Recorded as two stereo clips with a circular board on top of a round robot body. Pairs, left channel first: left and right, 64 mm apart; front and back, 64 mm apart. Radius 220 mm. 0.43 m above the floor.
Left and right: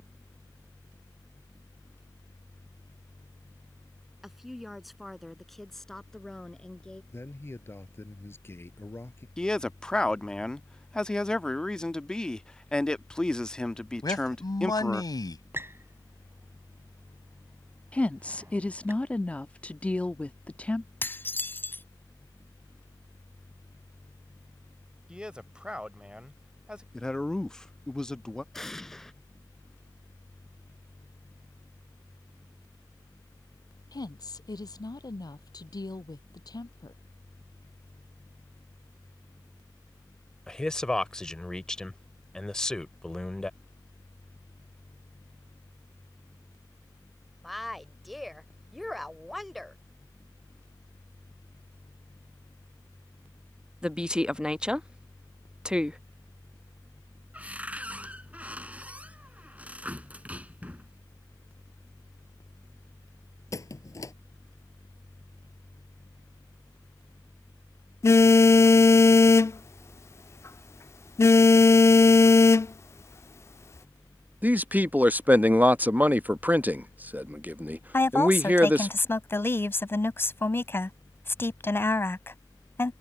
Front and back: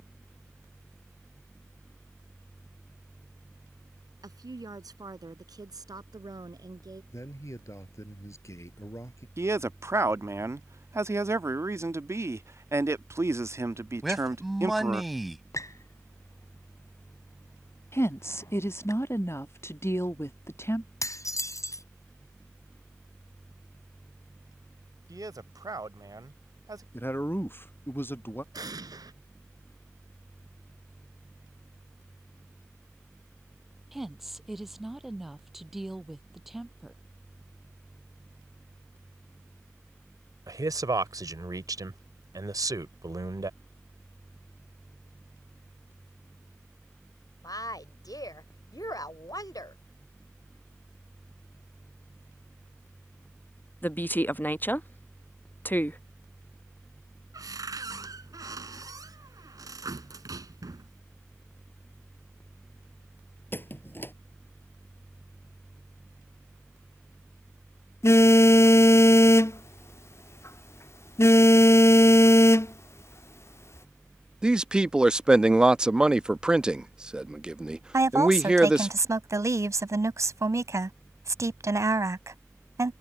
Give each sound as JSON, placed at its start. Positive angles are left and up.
{"t": 4.2, "sound": "a woman speaking", "azimuth_deg": -175}
{"t": 7.1, "sound": "a man speaking", "azimuth_deg": 40}
{"t": 9.4, "sound": "a man speaking", "azimuth_deg": 165}
{"t": 14.0, "sound": "a man speaking", "azimuth_deg": 90}
{"t": 15.5, "sound": "a squeak", "azimuth_deg": -35}
{"t": 17.9, "sound": "a woman speaking", "azimuth_deg": 25}
{"t": 21.0, "sound": "dishes clattering", "azimuth_deg": 35}
{"t": 25.1, "sound": "a man speaking", "azimuth_deg": -165}
{"t": 26.9, "sound": "a man speaking", "azimuth_deg": 15}
{"t": 28.5, "sound": "an explosion", "azimuth_deg": 175}
{"t": 33.9, "sound": "a woman speaking", "azimuth_deg": 95}
{"t": 40.5, "sound": "a man speaking", "azimuth_deg": 170}
{"t": 47.4, "sound": "a woman speaking", "azimuth_deg": 0}
{"t": 53.8, "sound": "a woman speaking", "azimuth_deg": -25}
{"t": 57.3, "sound": "a cupboard door", "azimuth_deg": -160}
{"t": 63.5, "sound": "a squeak", "azimuth_deg": 55}
{"t": 68.0, "sound": "a phone buzzing", "azimuth_deg": 45}
{"t": 74.4, "sound": "a man speaking", "azimuth_deg": -115}
{"t": 77.9, "sound": "a woman speaking", "azimuth_deg": 145}